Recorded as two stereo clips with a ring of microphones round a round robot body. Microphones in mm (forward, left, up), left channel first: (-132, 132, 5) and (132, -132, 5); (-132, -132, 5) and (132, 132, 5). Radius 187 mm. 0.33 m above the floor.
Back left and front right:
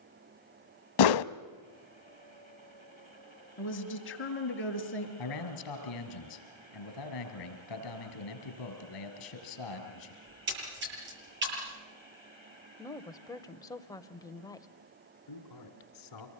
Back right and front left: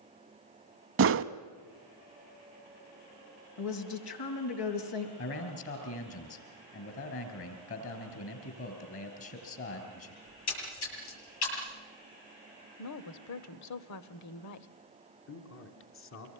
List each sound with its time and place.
1.0 s a whoosh: 105° left, 0.6 m
3.6 s a woman speaking: 165° right, 4.5 m
5.2 s a man speaking: 170° left, 5 m
10.2 s a splash: 105° right, 7.5 m
12.8 s a woman speaking: 150° right, 1.1 m
15.3 s a man speaking: 170° left, 3 m